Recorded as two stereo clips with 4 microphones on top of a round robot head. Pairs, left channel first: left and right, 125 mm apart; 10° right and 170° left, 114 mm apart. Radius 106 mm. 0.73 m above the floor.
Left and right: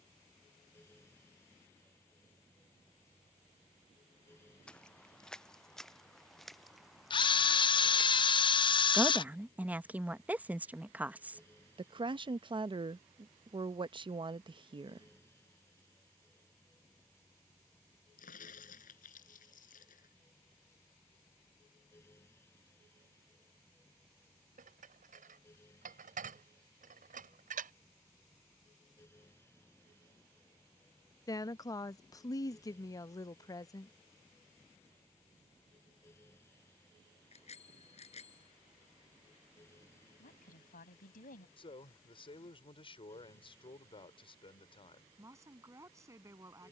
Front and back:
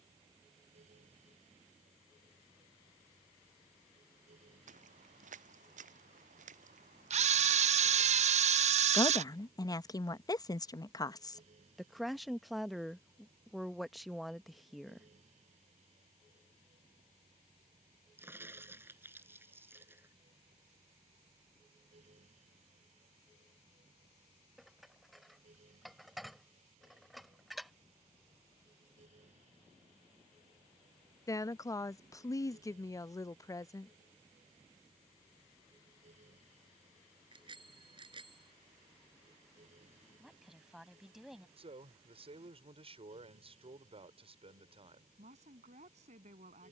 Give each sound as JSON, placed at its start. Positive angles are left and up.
{"t": 4.7, "sound": "footsteps", "azimuth_deg": 170}
{"t": 7.1, "sound": "a camera shutter", "azimuth_deg": 145}
{"t": 8.9, "sound": "a woman speaking", "azimuth_deg": -20}
{"t": 11.8, "sound": "a woman speaking", "azimuth_deg": -100}
{"t": 18.2, "sound": "a crack", "azimuth_deg": 100}
{"t": 24.6, "sound": "dishes clattering", "azimuth_deg": -100}
{"t": 31.3, "sound": "a woman speaking", "azimuth_deg": 40}
{"t": 37.3, "sound": "a bicycle bell", "azimuth_deg": 125}
{"t": 40.2, "sound": "a woman speaking", "azimuth_deg": 80}
{"t": 41.6, "sound": "a man speaking", "azimuth_deg": 135}
{"t": 45.2, "sound": "a woman speaking", "azimuth_deg": -155}